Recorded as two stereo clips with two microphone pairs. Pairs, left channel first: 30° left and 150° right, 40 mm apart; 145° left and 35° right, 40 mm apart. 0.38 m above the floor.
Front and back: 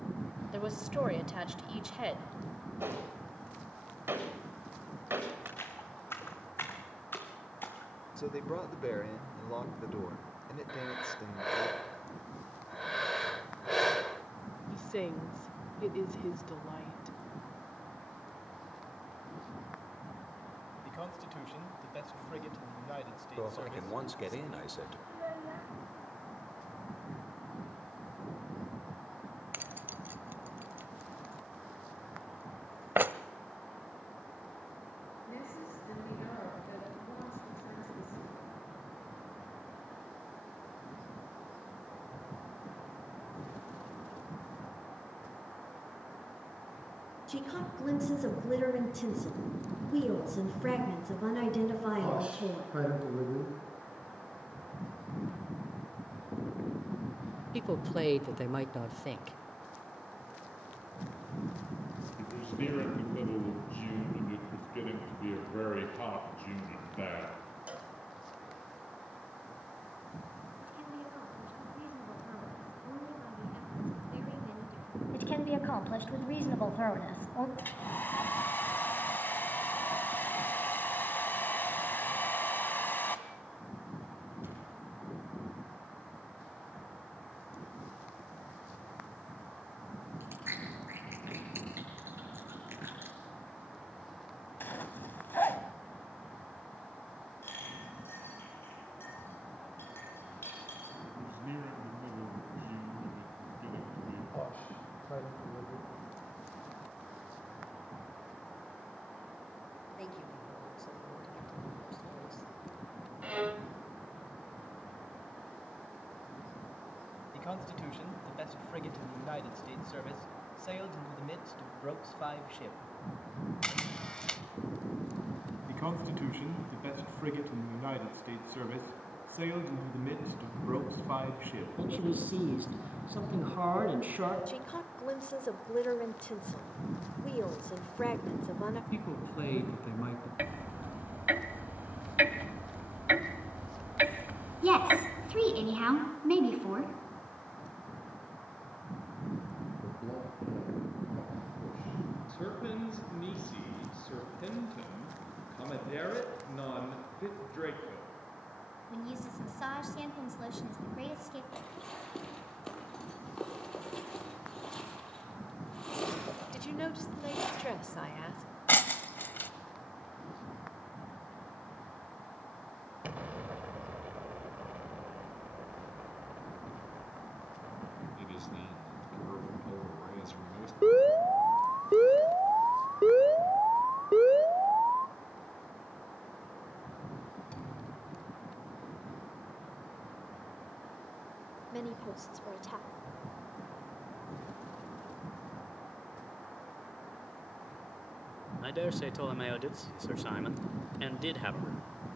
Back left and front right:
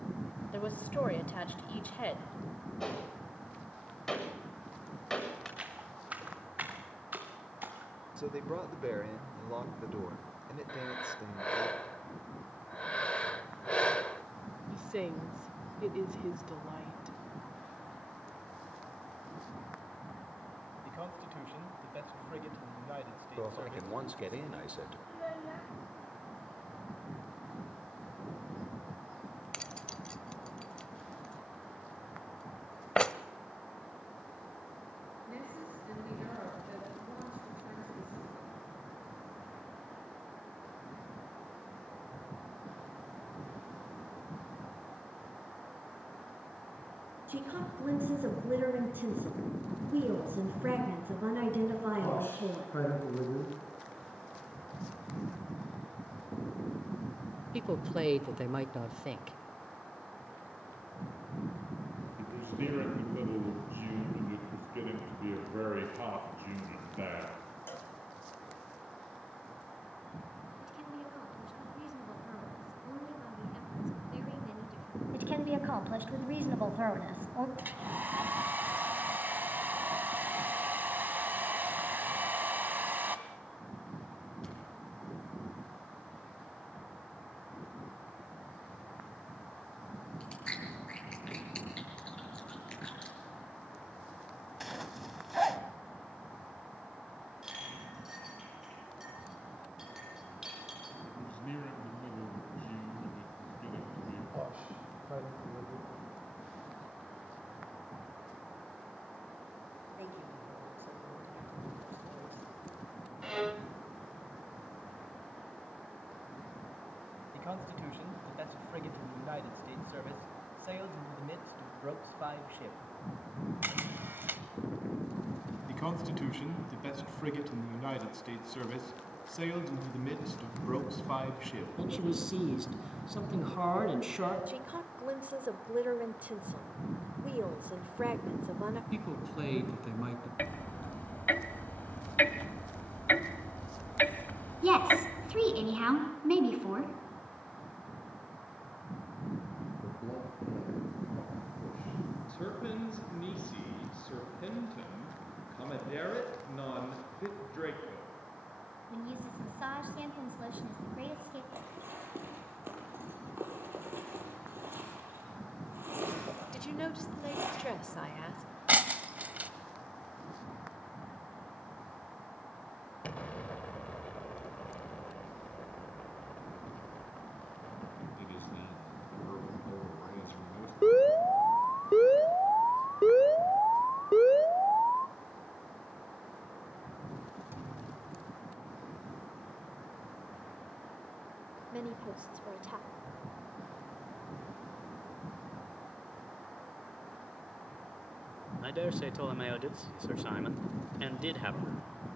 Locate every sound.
0.5 s a woman speaking: 140° left, 2.0 m
2.8 s a gunshot: 135° right, 8 m
5.6 s footsteps: 30° left, 4 m; by 7.9 s 5° right, 6 m
8.2 s a man speaking: 10° right, 1.4 m
10.7 s breathing: 110° left, 1.1 m
14.7 s a woman speaking: 5° right, 0.8 m
20.9 s a man speaking: 60° right, 2 m
23.4 s a man speaking: 65° right, 1.7 m
25.1 s a child speaking: 140° right, 0.9 m
29.5 s keys jangling: 150° right, 1.0 m
35.3 s a woman speaking: 15° left, 6.5 m
47.3 s a woman speaking: 60° right, 5 m
52.0 s a man speaking: 150° left, 6 m
57.5 s a man speaking: 60° right, 0.8 m
62.2 s a man speaking: 20° right, 9.5 m
67.7 s a cowbell: 155° left, 2.5 m
70.6 s a woman speaking: 105° right, 4 m
75.1 s a woman speaking: 5° right, 2.5 m
77.6 s a hair dryer: straight ahead, 1.9 m
84.4 s a thud: 145° right, 7 m
90.2 s chewing: 150° right, 7 m
94.6 s a zipper: 55° left, 1.8 m
97.4 s a clink: 45° left, 9.5 m
101.0 s a man speaking: 165° right, 2.5 m
104.3 s a man speaking: 5° left, 2 m
110.0 s a woman speaking: 45° right, 8 m
113.2 s a violin: 105° right, 1.4 m
117.3 s a man speaking: 35° right, 1.7 m
123.6 s a camera shutter: 40° right, 1.1 m
125.7 s a man speaking: 130° right, 3.5 m
131.8 s a man speaking: 110° right, 4 m
134.5 s a woman speaking: 10° right, 1.3 m
138.9 s a man speaking: 60° left, 3.5 m
140.4 s ticking: 175° left, 1.2 m
144.6 s a woman speaking: 95° right, 4 m
149.8 s a man speaking: 90° left, 6.5 m
152.3 s a man speaking: 90° left, 5.5 m
158.9 s a woman speaking: 70° right, 2 m
161.5 s dishes clattering: 45° right, 8 m
166.5 s a woman speaking: 90° left, 1.7 m
168.7 s breaking glass: 10° left, 1.4 m
173.0 s an explosion: straight behind, 1.1 m
178.2 s a man speaking: 125° left, 4 m
180.8 s an alarm: 170° right, 0.6 m
187.5 s a thud: 30° right, 1.5 m
191.7 s a woman speaking: 60° right, 1.4 m
198.6 s a man speaking: 75° right, 0.9 m